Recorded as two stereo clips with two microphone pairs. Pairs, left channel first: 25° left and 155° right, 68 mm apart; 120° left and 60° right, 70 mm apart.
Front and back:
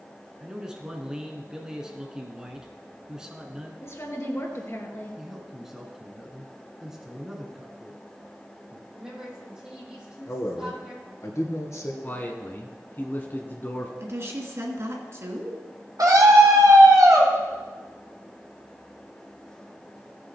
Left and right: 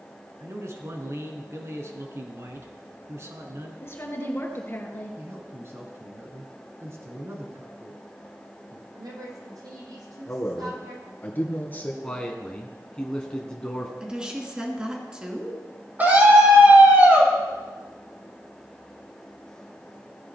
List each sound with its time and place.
0.4 s a man speaking: 80° right, 1.3 m
3.8 s a woman speaking: 70° left, 2.5 m
5.2 s a man speaking: 75° right, 1.4 m
8.9 s a woman speaking: 75° right, 4.5 m
10.3 s a man speaking: 60° left, 2 m
12.0 s a man speaking: 50° left, 1.2 m
14.0 s a woman speaking: 135° right, 2.5 m
16.0 s a scream: 130° right, 5.5 m